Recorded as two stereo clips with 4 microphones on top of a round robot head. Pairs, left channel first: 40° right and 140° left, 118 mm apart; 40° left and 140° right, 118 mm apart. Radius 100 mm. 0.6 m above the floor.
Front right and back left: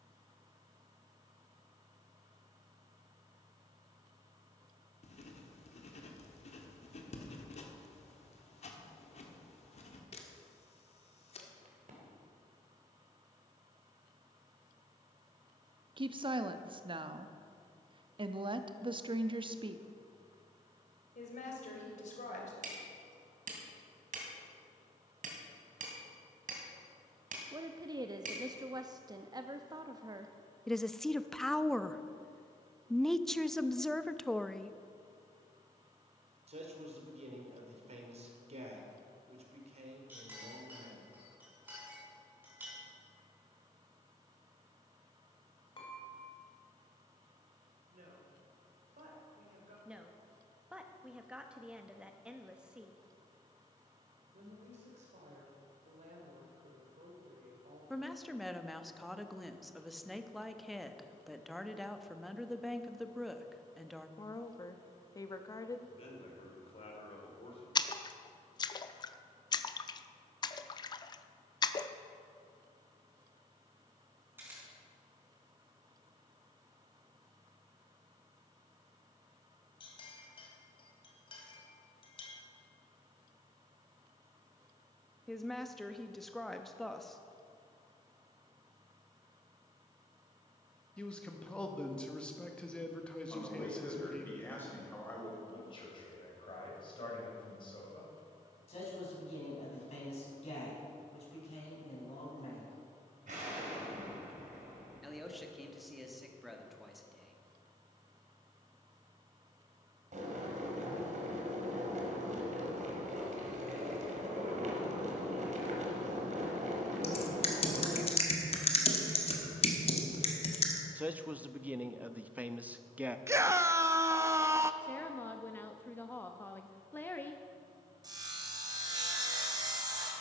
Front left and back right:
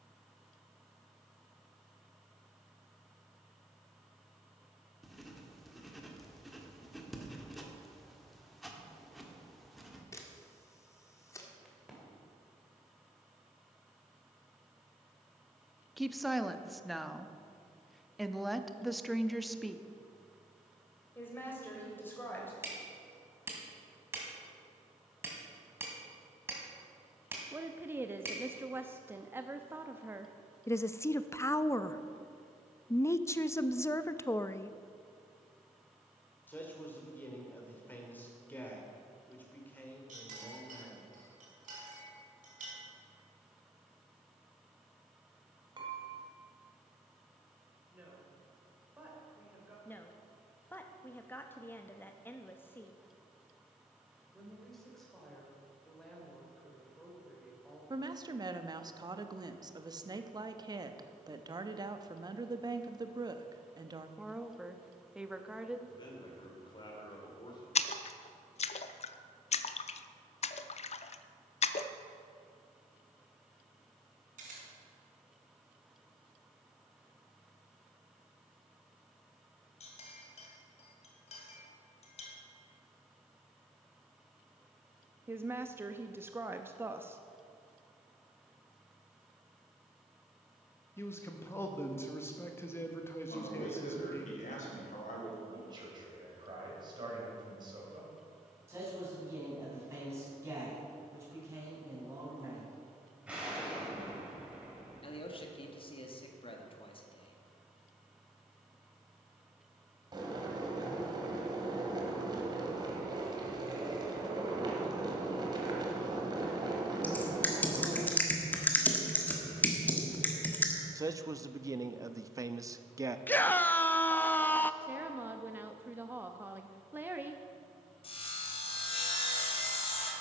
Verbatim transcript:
Keep silence now, and let the stranger speak. His master he describes. What a pity it is that Mister Weston ever thought of her. It is a seat of power, nature's observatory. Such was the beginning of the famous gag, which became a known matter. No, but we have got to the end of that endless sea. When the lease expired, the landlord could appropriate all... For Master Meadow Mouse caught a glimpse of a snake-like head that darted out from under the bank of the brook, and darted. Moreover, he regarded... Then they heard the clatter of the horses. His master he describes thus. He was compelled then to respect his advertiser's innocence. He asked me how I would eat Churchill, I cried, starting up from the sofa. Such was the beginning of the famous gag, which became a long rant. Alyosha came to see his sick brother twice a day. Such was the beginning of the famous gag. Sarah Maud went out through the hall calling, Larry!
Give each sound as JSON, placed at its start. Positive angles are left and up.
{"t": 5.0, "sound": "writing", "azimuth_deg": -50, "distance_m": 1.7}
{"t": 10.1, "sound": "a camera shutter", "azimuth_deg": -20, "distance_m": 1.7}
{"t": 11.7, "sound": "a crack", "azimuth_deg": 130, "distance_m": 3.0}
{"t": 16.0, "sound": "a woman speaking", "azimuth_deg": 130, "distance_m": 0.8}
{"t": 21.1, "sound": "a woman speaking", "azimuth_deg": -30, "distance_m": 3.0}
{"t": 22.6, "sound": "hammering", "azimuth_deg": 150, "distance_m": 2.0}
{"t": 27.5, "sound": "a woman speaking", "azimuth_deg": 160, "distance_m": 0.7}
{"t": 30.7, "sound": "a woman speaking", "azimuth_deg": 40, "distance_m": 0.5}
{"t": 36.5, "sound": "a man speaking", "azimuth_deg": 115, "distance_m": 2.5}
{"t": 40.1, "sound": "a clink", "azimuth_deg": -145, "distance_m": 4.5}
{"t": 45.8, "sound": "dishes clattering", "azimuth_deg": -85, "distance_m": 2.0}
{"t": 47.9, "sound": "a woman speaking", "azimuth_deg": 145, "distance_m": 3.0}
{"t": 49.9, "sound": "a woman speaking", "azimuth_deg": 75, "distance_m": 0.9}
{"t": 54.3, "sound": "a woman speaking", "azimuth_deg": 130, "distance_m": 3.5}
{"t": 57.9, "sound": "a woman speaking", "azimuth_deg": -130, "distance_m": 0.9}
{"t": 64.2, "sound": "a woman speaking", "azimuth_deg": -60, "distance_m": 0.9}
{"t": 65.9, "sound": "a man speaking", "azimuth_deg": -10, "distance_m": 3.0}
{"t": 67.8, "sound": "a splash", "azimuth_deg": 15, "distance_m": 0.5}
{"t": 74.4, "sound": "a camera shutter", "azimuth_deg": -145, "distance_m": 4.5}
{"t": 79.8, "sound": "a clink", "azimuth_deg": 5, "distance_m": 2.0}
{"t": 85.3, "sound": "a woman speaking", "azimuth_deg": -125, "distance_m": 0.7}
{"t": 91.0, "sound": "a man speaking", "azimuth_deg": 25, "distance_m": 1.2}
{"t": 93.3, "sound": "a man speaking", "azimuth_deg": 35, "distance_m": 3.5}
{"t": 95.5, "sound": "a man speaking", "azimuth_deg": -85, "distance_m": 4.0}
{"t": 98.7, "sound": "a man speaking", "azimuth_deg": -70, "distance_m": 5.5}
{"t": 103.2, "sound": "an explosion", "azimuth_deg": 140, "distance_m": 3.5}
{"t": 105.0, "sound": "a man speaking", "azimuth_deg": 50, "distance_m": 1.7}
{"t": 110.1, "sound": "boiling", "azimuth_deg": 165, "distance_m": 1.9}
{"t": 117.0, "sound": "typing on a keyboard", "azimuth_deg": -30, "distance_m": 1.5}
{"t": 121.0, "sound": "a man speaking", "azimuth_deg": -155, "distance_m": 0.7}
{"t": 123.3, "sound": "a scream", "azimuth_deg": 100, "distance_m": 0.6}
{"t": 124.8, "sound": "a woman speaking", "azimuth_deg": -90, "distance_m": 0.8}
{"t": 128.0, "sound": "sawing", "azimuth_deg": 85, "distance_m": 2.0}